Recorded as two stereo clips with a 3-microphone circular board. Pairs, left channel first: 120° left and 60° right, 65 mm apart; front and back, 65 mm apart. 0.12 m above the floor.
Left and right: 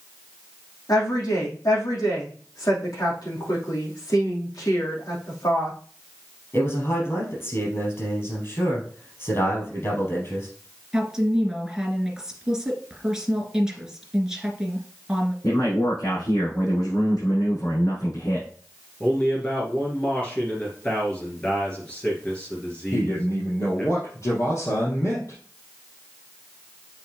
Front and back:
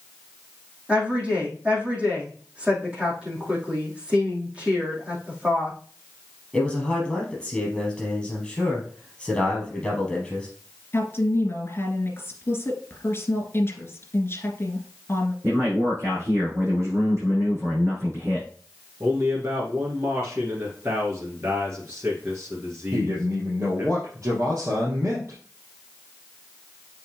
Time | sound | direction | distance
0.9 | a woman speaking | 105° left | 4.5 m
6.5 | a man speaking | 85° left | 3.5 m
10.9 | a woman speaking | 15° left | 2.0 m
15.4 | a man speaking | 135° left | 5 m
19.0 | a man speaking | 175° right | 2.0 m
22.9 | a man speaking | 140° left | 3 m